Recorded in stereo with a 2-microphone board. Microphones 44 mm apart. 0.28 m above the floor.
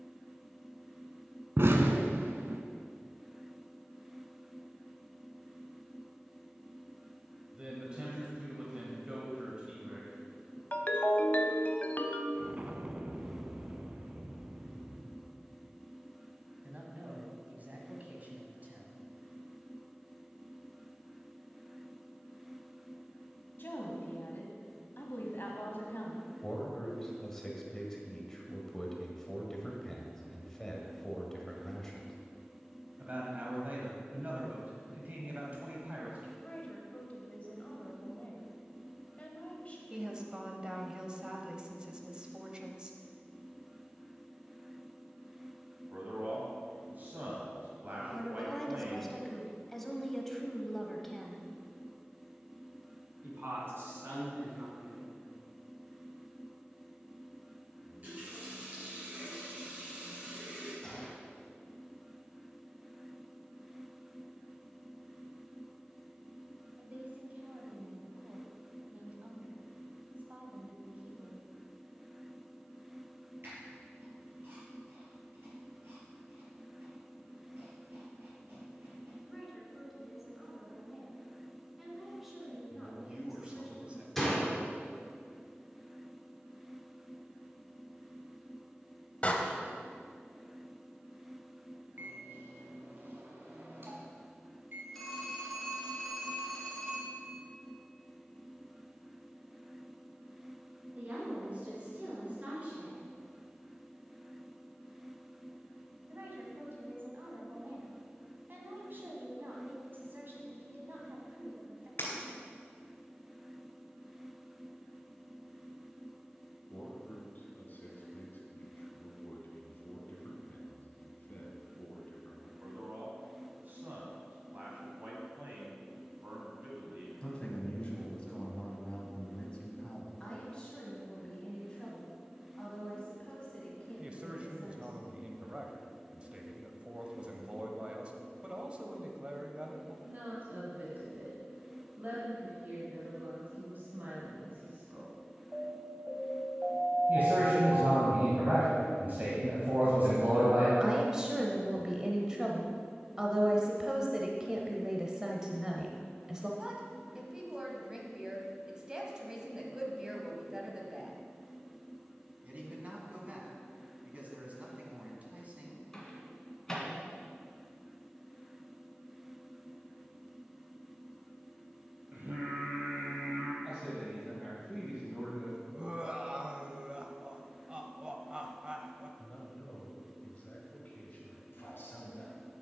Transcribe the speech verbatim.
Then the temperatures between the woodland and goat herd to eat very quickly. Do not know exact location of the town. Joan, he added, I believe the outlaws are coming. Four groups of six pigs each were put in four different pens and fed four different rations. About an hour later, another boat, containing about twenty pirates. Frederick hoped to visit Honorable Mayor. And I'm sure he has gone downhill sadly since his misfortunes. Further off, the sun, splashed with white flame. I reclined as best I could, as only a true lover can. He paused, stunned and comprehending. A basic harridan of the court, named Unger, spied them through the keyhole. Frederick hoped to visit Honorable Mayor. And I am sure he did not know you were so deceptive. The young woman stood still in astonishment. Frederick hoped to visit Honorable Mayor. And I am sure he would not make this assertion if he did not have proof of affection. Four groups of six pigs each were put in four different pens and fed four different rations. Further off, the sun, splashed with white flame, burned wickedly. Something unusual was going on around the Laurentian palace. I am sure there won't be any trouble, although I suppose that it can't be. The assertion was not only incorrect in stating that force was employed by us, but also in declaring that it was not a bit of it. Levin could hear the other ones. He was smiling as he spoke. The assertion was not only incorrect in stating that force was employed by us. I am sure there won't be any trouble, although I suppose that it can't be laid aside tonight. As long but if people are to drink beer, it stands to reason that good beer will be better than bad. Yet he could not go back, because there is nothing more enticing. I said anything. I please ignored the. Do not know exact location of the town. Sound that.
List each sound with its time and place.
1.6 s an explosion: 70° right (ahead or behind), 0.7 m
7.5 s a man speaking: 25° right (ahead or behind), 1.5 m
10.7 s a ringtone: 35° left (ahead or behind), 0.6 m
12.3 s an explosion: 30° right (ahead or behind), 0.6 m
16.6 s a man speaking: 40° right (ahead or behind), 1.6 m
23.6 s a woman speaking: 50° left (ahead or behind), 1.7 m
26.4 s a man speaking: 10° left (ahead or behind), 1.4 m
33.0 s a man speaking: 40° right (ahead or behind), 1.7 m
36.4 s a woman speaking: 30° left (ahead or behind), 1.5 m
39.9 s a woman speaking: 20° right (ahead or behind), 1.0 m
45.9 s a man speaking: 45° right (ahead or behind), 2.0 m
48.1 s a woman speaking: centre (ahead or behind), 1.2 m
53.2 s a man speaking: 60° right (ahead or behind), 3.5 m
57.8 s a running tap: 40° right (ahead or behind), 4 m
60.8 s a gunshot: 10° left (ahead or behind), 3 m
66.8 s a woman speaking: 40° right (ahead or behind), 1.8 m
73.4 s a squeak: 55° right (ahead or behind), 4 m
79.2 s a woman speaking: 5° right (ahead or behind), 3 m
82.7 s a man speaking: 30° right (ahead or behind), 2.0 m
84.2 s a door slam: centre (ahead or behind), 3.5 m
89.2 s a door slam: 30° left (ahead or behind), 1.0 m
92.0 s a microwave: 55° right (ahead or behind), 1.5 m
94.9 s a phone ringing: centre (ahead or behind), 2.5 m
101.0 s a woman speaking: 35° right (ahead or behind), 3.5 m
106.1 s a woman speaking: 55° right (ahead or behind), 2 m
112.0 s breaking glass: 50° left (ahead or behind), 2.5 m
116.7 s a man speaking: 45° left (ahead or behind), 1.9 m
122.6 s a man speaking: 50° right (ahead or behind), 2.5 m
127.2 s a man speaking: 25° left (ahead or behind), 1.8 m
130.2 s a woman speaking: 20° left (ahead or behind), 2 m
134.0 s a man speaking: 30° right (ahead or behind), 1.1 m
140.0 s a woman speaking: 45° right (ahead or behind), 1.8 m
145.5 s an alarm: 10° right (ahead or behind), 1.7 m
147.1 s a man speaking: 45° right (ahead or behind), 1.9 m
150.8 s a woman speaking: 15° right (ahead or behind), 0.9 m
156.6 s a woman speaking: 20° right (ahead or behind), 1.6 m
162.4 s a man speaking: 35° right (ahead or behind), 1.9 m
165.9 s a microwave: 10° left (ahead or behind), 2 m
172.1 s singing: 50° right (ahead or behind), 1.3 m
173.6 s a man speaking: 25° right (ahead or behind), 4 m
175.7 s laughter: 25° right (ahead or behind), 1.0 m
179.2 s a man speaking: 30° left (ahead or behind), 1.4 m
181.5 s a man speaking: 55° left (ahead or behind), 2.5 m